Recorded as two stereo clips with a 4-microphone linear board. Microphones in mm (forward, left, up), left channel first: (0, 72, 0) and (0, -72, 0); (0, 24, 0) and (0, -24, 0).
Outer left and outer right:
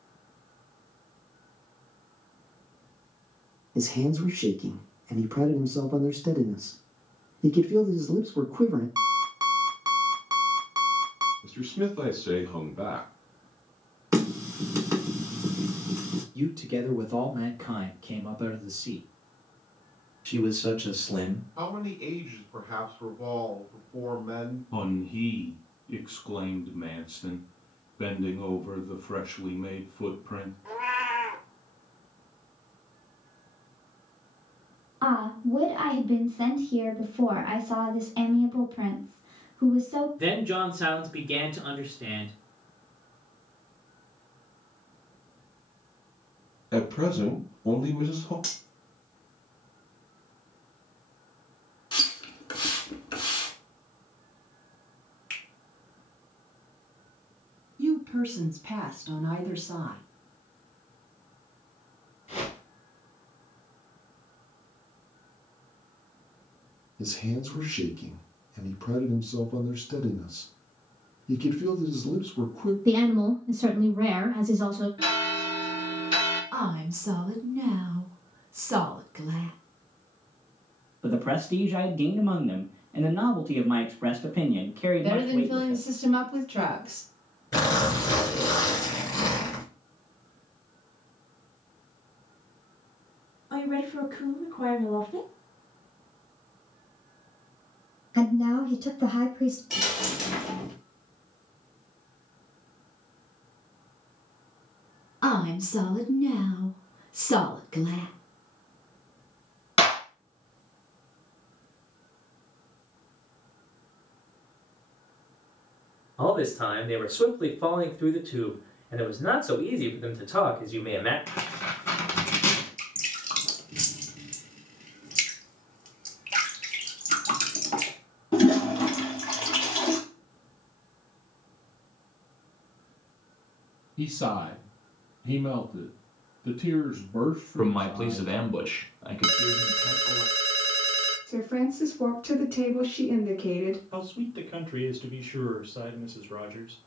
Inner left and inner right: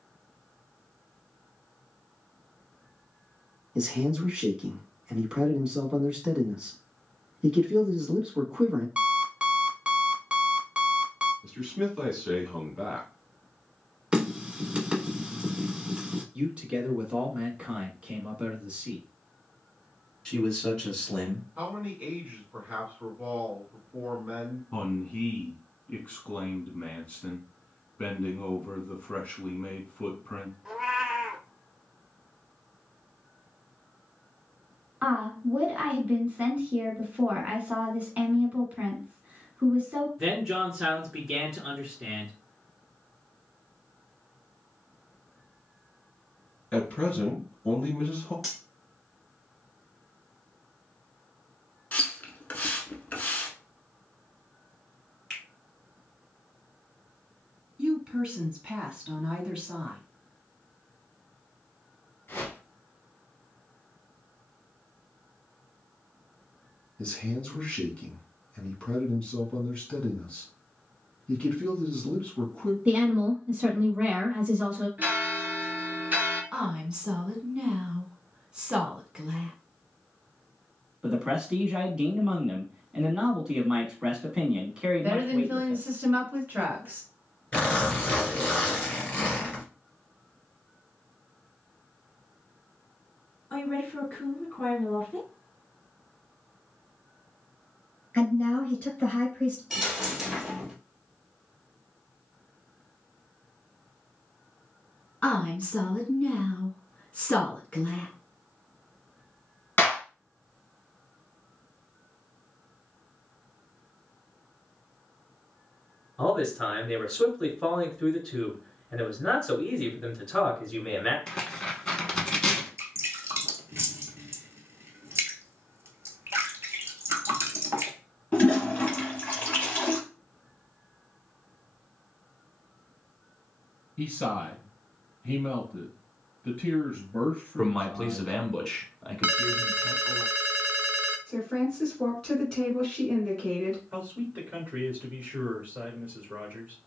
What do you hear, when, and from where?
3.8 s a man speaking: 20° right (ahead or behind), 1.0 m
9.0 s an alarm clock: 25° right (ahead or behind), 0.7 m
11.4 s a man speaking: 15° right (ahead or behind), 1.4 m
14.1 s a running tap: 20° right (ahead or behind), 0.9 m
16.3 s a man speaking: 25° right (ahead or behind), 1.1 m
20.2 s a man speaking: 15° left (ahead or behind), 1.9 m
21.6 s a man speaking: 25° right (ahead or behind), 1.7 m
24.7 s a man speaking: 35° left (ahead or behind), 1.5 m
30.6 s a cat meowing: 10° right (ahead or behind), 0.7 m
35.0 s a woman speaking: 30° right (ahead or behind), 1.2 m
40.2 s a man speaking: 5° right (ahead or behind), 2.5 m
46.7 s a man speaking: 30° left (ahead or behind), 2.5 m
48.4 s cutlery clinking: 5° right (ahead or behind), 1.3 m
51.9 s a splash: 35° left (ahead or behind), 0.7 m
55.3 s a finger snap: 15° left (ahead or behind), 2 m
57.8 s a woman speaking: 20° right (ahead or behind), 1.5 m
62.3 s a whoosh: 50° left (ahead or behind), 1.2 m
67.0 s a man speaking: 25° left (ahead or behind), 1.4 m
72.8 s a woman speaking: 25° right (ahead or behind), 1.0 m
75.0 s a bell: 35° right (ahead or behind), 1.8 m
76.5 s a woman speaking: 15° right (ahead or behind), 1.2 m
81.0 s a man speaking: 15° right (ahead or behind), 1.0 m
85.0 s a woman speaking: 45° right (ahead or behind), 1.5 m
87.5 s a zipper: 25° left (ahead or behind), 2 m
93.5 s a woman speaking: 30° left (ahead or behind), 2.5 m
98.1 s a woman speaking: 35° left (ahead or behind), 2.5 m
99.7 s a dropped coin: centre (ahead or behind), 1.9 m
105.2 s a woman speaking: 30° left (ahead or behind), 1.7 m
109.8 s a clap: 40° left (ahead or behind), 1.6 m
116.2 s a man speaking: 5° left (ahead or behind), 1.5 m
121.3 s tearing paper: 15° left (ahead or behind), 0.8 m
122.8 s dripping: 65° right (ahead or behind), 0.8 m
128.3 s a toilet flushing: 30° left (ahead or behind), 1.3 m
134.0 s a man speaking: 35° left (ahead or behind), 2.5 m
137.6 s a man speaking: 10° left (ahead or behind), 1.1 m
139.2 s a ringtone: 45° right (ahead or behind), 0.5 m
141.3 s a woman speaking: 15° left (ahead or behind), 1.6 m
143.9 s a man speaking: 35° right (ahead or behind), 1.5 m